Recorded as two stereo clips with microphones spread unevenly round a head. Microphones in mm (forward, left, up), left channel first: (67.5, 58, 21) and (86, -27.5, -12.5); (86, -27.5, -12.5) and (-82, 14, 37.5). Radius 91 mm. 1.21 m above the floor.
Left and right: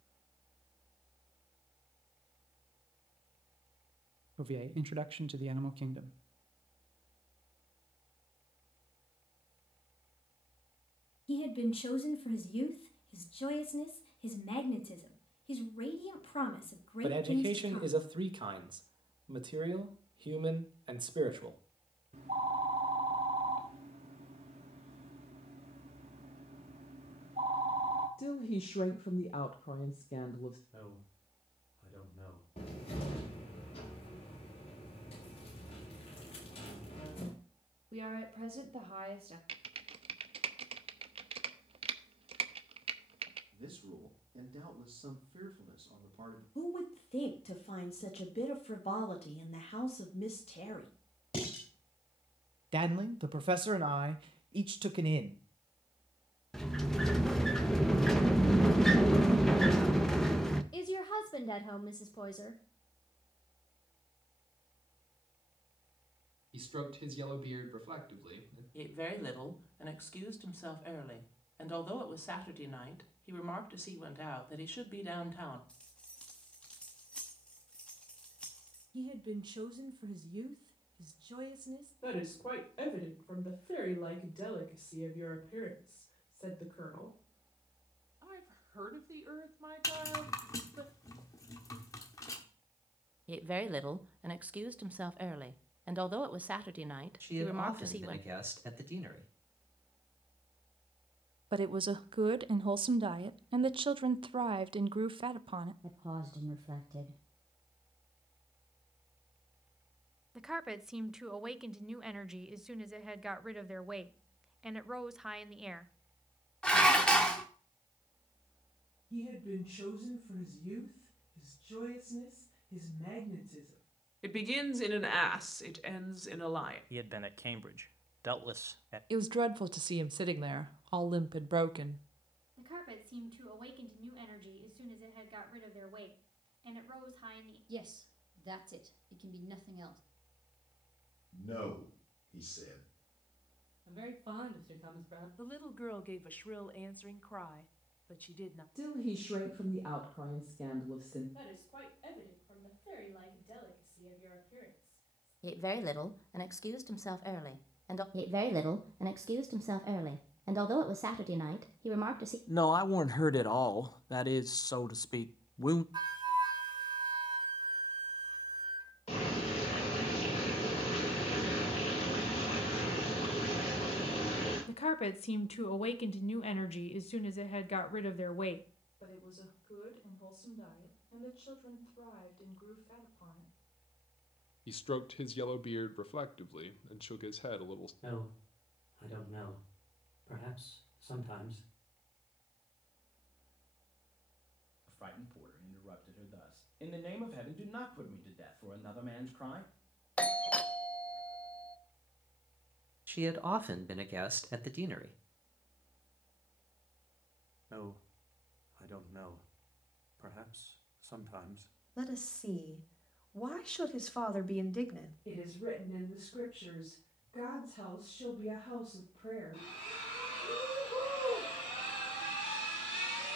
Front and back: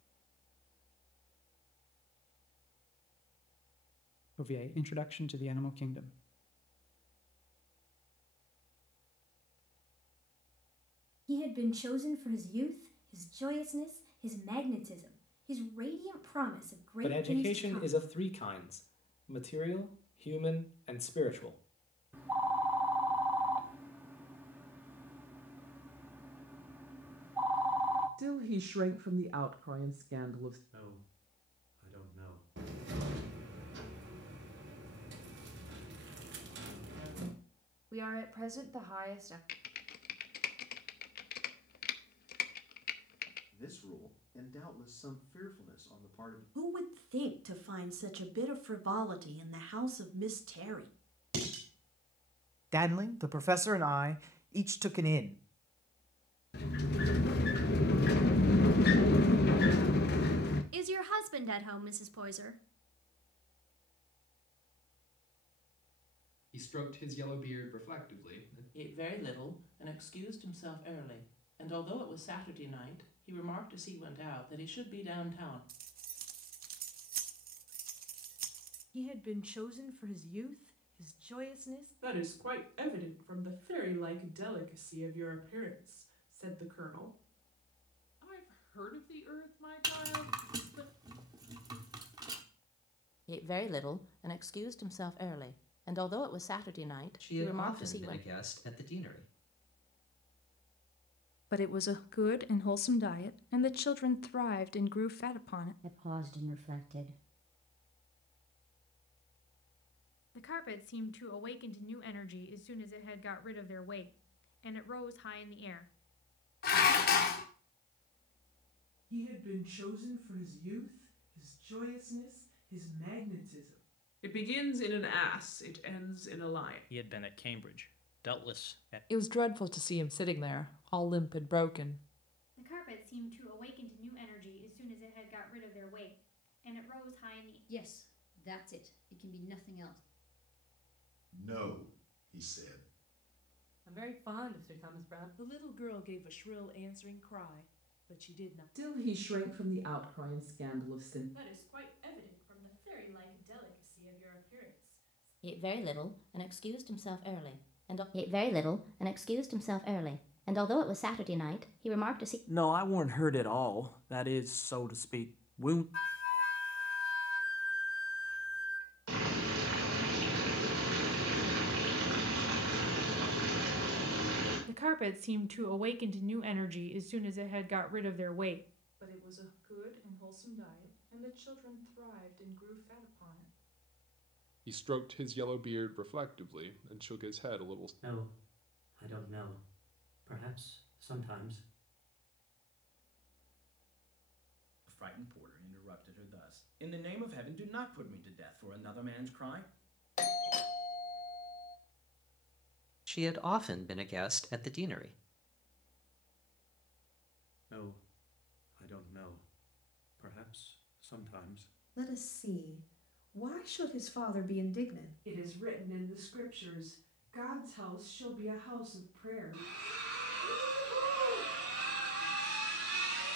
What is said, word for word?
Cuvier, Introduction to the Animal Kingdom. He had been chosen for his youth, his joyousness, his magnetism, his radiant promise of great things to come. But education is of three kinds: material, human, and spiritual. Still he shrank from the outcry and scandal of... Oh, I don't know. We are at present the highest... This rule, and doubtless some fearfulness on the part of... Who would think to find such a bit of frivolity in the house of Miss Terry? Danley, the professor, and I each took an inn. Is your husband at home, Missus Poyser? He stroked his yellow beard reflectively. He ate very little and excused himself early. And although it was Saturday night, he remarked as he went out that he should be downtown. He had been chosen for his youth, his joyousness... That is quite evident from the fairy-like delicacy of your appearance, said the colonel. I've heard of the earth, my child, but... He ate very little and excused himself early. And although it was Saturday night, she had he remarked often as he been went... a guest at the deanery. But it was a good and wholesome diet, and the children thrived and grew fat upon it. I paused and reflected. The carpet seemed to awaken to new energy as soon as it had got rid of their weight, and it rose high in the air. He had been chosen for his youth, his joyousness, his magnetism. It begins in an ass, it ends in a lion. He had been at Cambridge. Doubtless at... It was dreadful to see him sitting there, all limp and broken. The carpet seemed to awaken to new energy as soon as it had got rid of their weight, and it rose high in the... Yes, that's it. It can be nothing else. No, he said. I'm very fond of Sir Thomas Browne. The little girl gave a shrill answering cry, but she did not. Still he shrank from the outcry and scandal of sin. That is quite evident from the fairy-like delicacy of your appearance. He ate very little and excused himself early. And he ate very little and excused himself early. And although it was Saturday night, he remarked as he... No, I weren't hurt at all. That is, so to speak, wound... The carpet seemed to awaken to new energy as soon as it had got rid of their weight. But it was a good and wholesome diet, and the children thrived and grew fat upon it. He stroked his yellow beard reflectively and shook his head a little. No, I don't know. Perhaps sometimes. A frightened porter interrupted her thus. In the name of heaven, do not put me to death for another man's crime. She had often been a guest at the deanery. Oh, I don't know. Perhaps sometimes. Let us see. Why should his father be indignant? It is written in the scriptures, God's house shall be a house of prayer.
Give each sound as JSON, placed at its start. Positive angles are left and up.
{"t": 4.4, "sound": "a man speaking", "azimuth_deg": -70, "distance_m": 0.7}
{"t": 11.3, "sound": "a woman speaking", "azimuth_deg": 95, "distance_m": 2.5}
{"t": 17.0, "sound": "a man speaking", "azimuth_deg": -65, "distance_m": 1.6}
{"t": 22.1, "sound": "a phone ringing", "azimuth_deg": -120, "distance_m": 1.2}
{"t": 28.2, "sound": "a woman speaking", "azimuth_deg": 130, "distance_m": 0.7}
{"t": 30.7, "sound": "a man speaking", "azimuth_deg": 180, "distance_m": 4.5}
{"t": 32.6, "sound": "a cupboard door", "azimuth_deg": 140, "distance_m": 1.9}
{"t": 37.9, "sound": "a woman speaking", "azimuth_deg": -120, "distance_m": 1.5}
{"t": 39.5, "sound": "typing on a keyboard", "azimuth_deg": -60, "distance_m": 0.8}
{"t": 43.5, "sound": "a man speaking", "azimuth_deg": -80, "distance_m": 2.0}
{"t": 46.5, "sound": "a woman speaking", "azimuth_deg": 150, "distance_m": 1.7}
{"t": 51.3, "sound": "dishes clattering", "azimuth_deg": 160, "distance_m": 4.0}
{"t": 52.7, "sound": "a man speaking", "azimuth_deg": -115, "distance_m": 0.7}
{"t": 56.5, "sound": "a sliding door", "azimuth_deg": 15, "distance_m": 1.3}
{"t": 60.7, "sound": "a woman speaking", "azimuth_deg": 175, "distance_m": 0.9}
{"t": 66.5, "sound": "a man speaking", "azimuth_deg": -60, "distance_m": 3.5}
{"t": 68.7, "sound": "a woman speaking", "azimuth_deg": 35, "distance_m": 3.0}
{"t": 75.7, "sound": "keys jangling", "azimuth_deg": 170, "distance_m": 0.8}
{"t": 78.9, "sound": "a woman speaking", "azimuth_deg": -105, "distance_m": 1.3}
{"t": 82.0, "sound": "a woman speaking", "azimuth_deg": 170, "distance_m": 4.0}
{"t": 88.2, "sound": "a woman speaking", "azimuth_deg": -25, "distance_m": 3.0}
{"t": 89.8, "sound": "a rattle", "azimuth_deg": 115, "distance_m": 1.1}
{"t": 93.3, "sound": "a woman speaking", "azimuth_deg": -50, "distance_m": 0.7}
{"t": 97.2, "sound": "a man speaking", "azimuth_deg": -10, "distance_m": 3.0}
{"t": 101.5, "sound": "a woman speaking", "azimuth_deg": -50, "distance_m": 0.8}
{"t": 105.8, "sound": "a woman speaking", "azimuth_deg": -135, "distance_m": 0.9}
{"t": 110.3, "sound": "a woman speaking", "azimuth_deg": 5, "distance_m": 1.0}
{"t": 116.6, "sound": "dishes clattering", "azimuth_deg": 30, "distance_m": 1.9}
{"t": 119.1, "sound": "a woman speaking", "azimuth_deg": 175, "distance_m": 6.0}
{"t": 124.2, "sound": "a woman speaking", "azimuth_deg": 15, "distance_m": 1.4}
{"t": 126.9, "sound": "a man speaking", "azimuth_deg": -30, "distance_m": 0.7}
{"t": 129.1, "sound": "a woman speaking", "azimuth_deg": -75, "distance_m": 0.6}
{"t": 132.6, "sound": "a woman speaking", "azimuth_deg": -60, "distance_m": 3.0}
{"t": 137.7, "sound": "a woman speaking", "azimuth_deg": -50, "distance_m": 2.0}
{"t": 141.3, "sound": "a man speaking", "azimuth_deg": 165, "distance_m": 6.0}
{"t": 143.9, "sound": "a man speaking", "azimuth_deg": -115, "distance_m": 2.0}
{"t": 145.4, "sound": "a woman speaking", "azimuth_deg": 25, "distance_m": 1.5}
{"t": 148.8, "sound": "a woman speaking", "azimuth_deg": -160, "distance_m": 1.5}
{"t": 151.3, "sound": "a woman speaking", "azimuth_deg": 165, "distance_m": 5.0}
{"t": 155.4, "sound": "a woman speaking", "azimuth_deg": 45, "distance_m": 1.2}
{"t": 158.1, "sound": "a woman speaking", "azimuth_deg": -95, "distance_m": 0.6}
{"t": 162.5, "sound": "a man speaking", "azimuth_deg": 45, "distance_m": 0.6}
{"t": 165.9, "sound": "a flute", "azimuth_deg": -35, "distance_m": 2.0}
{"t": 169.1, "sound": "boiling", "azimuth_deg": 155, "distance_m": 5.5}
{"t": 174.7, "sound": "a woman speaking", "azimuth_deg": 105, "distance_m": 0.9}
{"t": 179.0, "sound": "a woman speaking", "azimuth_deg": 140, "distance_m": 4.5}
{"t": 184.7, "sound": "a man speaking", "azimuth_deg": 100, "distance_m": 0.6}
{"t": 188.0, "sound": "a man speaking", "azimuth_deg": 150, "distance_m": 4.0}
{"t": 194.9, "sound": "a man speaking", "azimuth_deg": -170, "distance_m": 1.9}
{"t": 200.2, "sound": "a doorbell", "azimuth_deg": 15, "distance_m": 0.7}
{"t": 203.1, "sound": "a man speaking", "azimuth_deg": -90, "distance_m": 0.7}
{"t": 207.7, "sound": "a man speaking", "azimuth_deg": -25, "distance_m": 1.5}
{"t": 212.0, "sound": "a woman speaking", "azimuth_deg": 25, "distance_m": 2.5}
{"t": 215.2, "sound": "a woman speaking", "azimuth_deg": 165, "distance_m": 6.5}
{"t": 219.5, "sound": "a splash", "azimuth_deg": 165, "distance_m": 6.5}